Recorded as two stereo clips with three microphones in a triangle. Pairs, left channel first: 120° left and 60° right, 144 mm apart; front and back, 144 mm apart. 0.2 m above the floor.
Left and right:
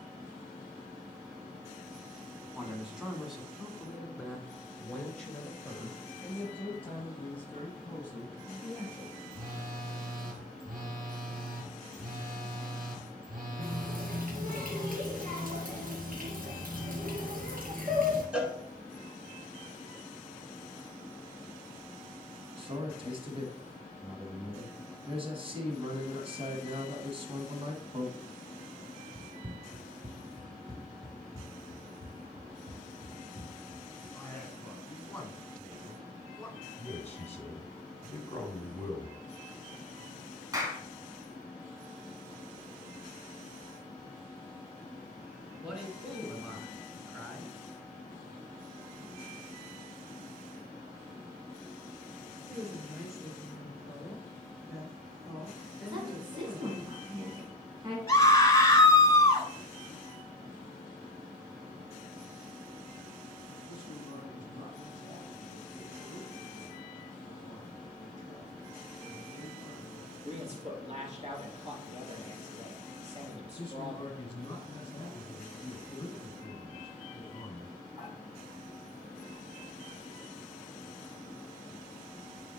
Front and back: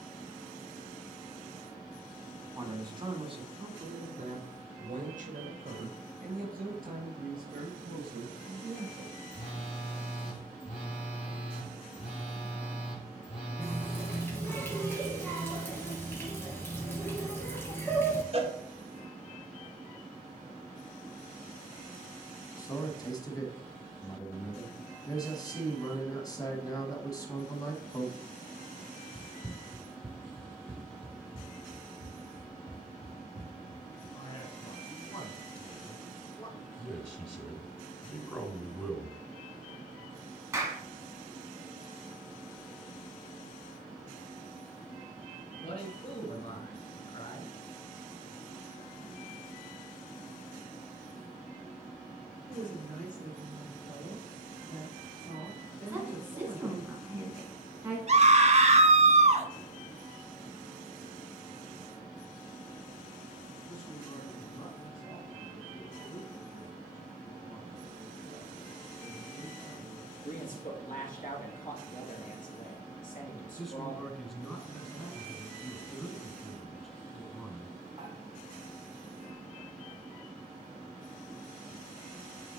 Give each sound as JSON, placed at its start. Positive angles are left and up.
{"t": 2.5, "sound": "a man speaking", "azimuth_deg": -130, "distance_m": 1.4}
{"t": 9.3, "sound": "a phone buzzing", "azimuth_deg": -40, "distance_m": 2.5}
{"t": 13.6, "sound": "a running tap", "azimuth_deg": -75, "distance_m": 2.5}
{"t": 18.3, "sound": "a cowbell", "azimuth_deg": -140, "distance_m": 1.1}
{"t": 22.6, "sound": "a man speaking", "azimuth_deg": -45, "distance_m": 1.4}
{"t": 29.1, "sound": "running footsteps", "azimuth_deg": -60, "distance_m": 0.6}
{"t": 34.1, "sound": "a man speaking", "azimuth_deg": 40, "distance_m": 1.9}
{"t": 36.8, "sound": "a man speaking", "azimuth_deg": 70, "distance_m": 1.3}
{"t": 40.5, "sound": "a clap", "azimuth_deg": -115, "distance_m": 1.8}
{"t": 45.6, "sound": "a man speaking", "azimuth_deg": 30, "distance_m": 2.5}
{"t": 52.5, "sound": "a woman speaking", "azimuth_deg": -145, "distance_m": 3.5}
{"t": 55.9, "sound": "a woman speaking", "azimuth_deg": -105, "distance_m": 1.6}
{"t": 58.1, "sound": "a scream", "azimuth_deg": 180, "distance_m": 2.0}
{"t": 63.6, "sound": "a man speaking", "azimuth_deg": -30, "distance_m": 3.5}
{"t": 70.2, "sound": "a man speaking", "azimuth_deg": -20, "distance_m": 3.0}
{"t": 73.5, "sound": "a man speaking", "azimuth_deg": 80, "distance_m": 1.5}
{"t": 78.0, "sound": "dishes clattering", "azimuth_deg": -120, "distance_m": 5.0}